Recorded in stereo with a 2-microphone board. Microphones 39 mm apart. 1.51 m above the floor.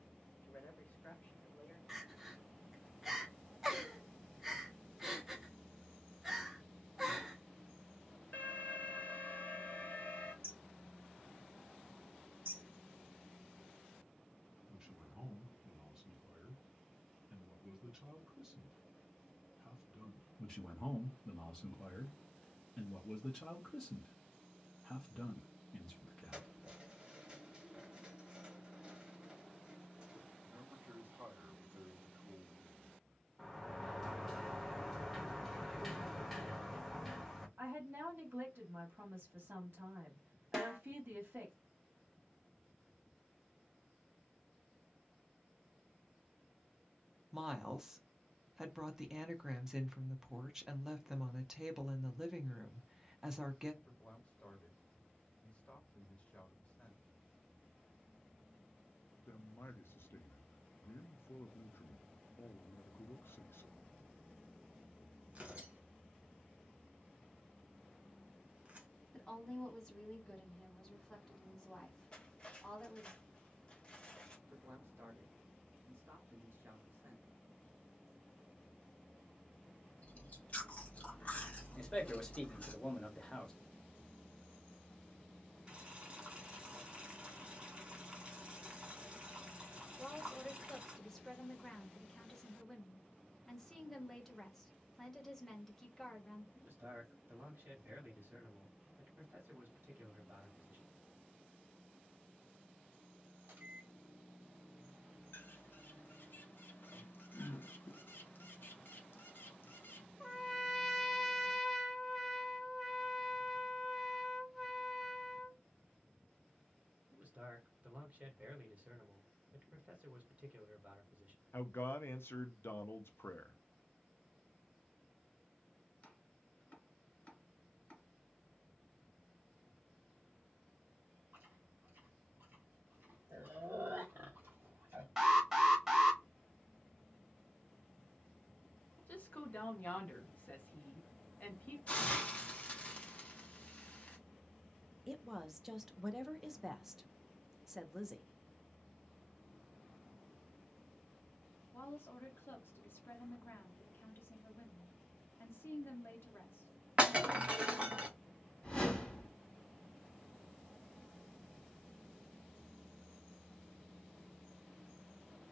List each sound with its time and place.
0.4 s a man speaking: 65° left (ahead or behind), 1.0 m; by 1.8 s 20° left (ahead or behind), 1.2 m
1.9 s crying: 10° right (ahead or behind), 0.7 m
8.3 s an alarm: 45° left (ahead or behind), 0.7 m
10.4 s hammering: 70° right (ahead or behind), 0.9 m
14.7 s a man speaking: 15° right (ahead or behind), 0.7 m
20.4 s a man speaking: 20° left (ahead or behind), 0.7 m
26.3 s keys jangling: 25° right (ahead or behind), 1.1 m
30.4 s a man speaking: 60° right (ahead or behind), 0.7 m
33.4 s a sliding door: 5° left (ahead or behind), 0.9 m
37.6 s a woman speaking: 70° right (ahead or behind), 1.2 m
40.5 s a snare drum: 5° right (ahead or behind), 1.1 m
47.3 s a woman speaking: 10° right (ahead or behind), 0.6 m
53.8 s a man speaking: 30° left (ahead or behind), 1.2 m
59.2 s a man speaking: 75° left (ahead or behind), 0.6 m
65.3 s tearing paper: 35° right (ahead or behind), 1.3 m
69.1 s a woman speaking: 10° left (ahead or behind), 1.1 m
72.1 s cutlery clinking: 25° left (ahead or behind), 0.8 m
74.5 s a man speaking: 70° right (ahead or behind), 1.2 m
80.0 s chewing: 40° left (ahead or behind), 0.9 m
81.8 s a man speaking: 20° left (ahead or behind), 1.0 m
85.7 s boiling: 30° right (ahead or behind), 1.6 m
90.0 s a woman speaking: 5° left (ahead or behind), 1.0 m
96.5 s a man speaking: 80° right, 1.2 m
103.4 s a microwave: 60° right (ahead or behind), 1.2 m
105.3 s a bird: 60° left (ahead or behind), 0.6 m
110.2 s a trumpet: 5° right (ahead or behind), 0.6 m
117.1 s a man speaking: 40° right (ahead or behind), 0.9 m
121.5 s a man speaking: 75° left (ahead or behind), 0.5 m
126.0 s chopping: 35° left (ahead or behind), 1.5 m
131.3 s chewing: 70° right (ahead or behind), 1.0 m
135.2 s an alarm: 10° right (ahead or behind), 0.9 m
139.0 s a woman speaking: 45° left (ahead or behind), 0.9 m
141.9 s a hiss: 40° left (ahead or behind), 0.8 m
145.1 s a woman speaking: 10° right (ahead or behind), 0.5 m
151.7 s a woman speaking: 70° left (ahead or behind), 0.8 m
157.0 s breaking glass: 35° right (ahead or behind), 0.8 m
158.6 s a whoosh: 25° left (ahead or behind), 1.5 m